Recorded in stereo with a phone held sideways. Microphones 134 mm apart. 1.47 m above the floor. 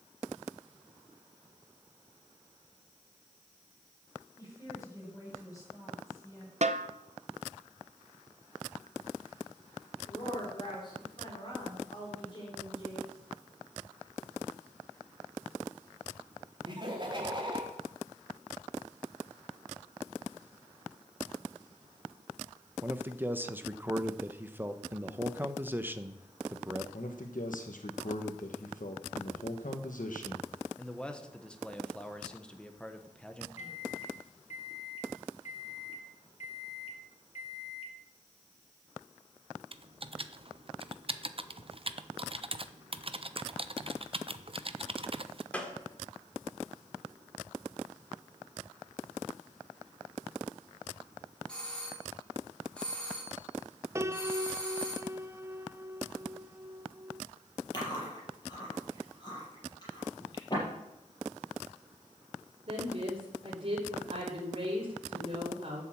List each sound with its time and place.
4.4 s a woman speaking: 25° left (ahead or behind), 7 m
6.6 s a snare drum: 55° right (ahead or behind), 0.7 m
10.1 s a woman speaking: 40° left (ahead or behind), 5 m
16.7 s laughter: 35° right (ahead or behind), 3.5 m
22.8 s a man speaking: 15° right (ahead or behind), 0.9 m
26.9 s a man speaking: 80° left, 1.3 m
30.8 s a man speaking: 5° left (ahead or behind), 1.3 m
33.6 s a microwave: 55° left (ahead or behind), 2.0 m
39.7 s typing on a keyboard: 45° right (ahead or behind), 0.6 m
45.5 s a gunshot: 10° left (ahead or behind), 1.7 m
51.5 s a doorbell: 5° left (ahead or behind), 3 m
54.0 s a piano: 20° right (ahead or behind), 0.6 m
57.7 s chewing: 30° left (ahead or behind), 6 m
62.7 s a woman speaking: 50° right (ahead or behind), 3.5 m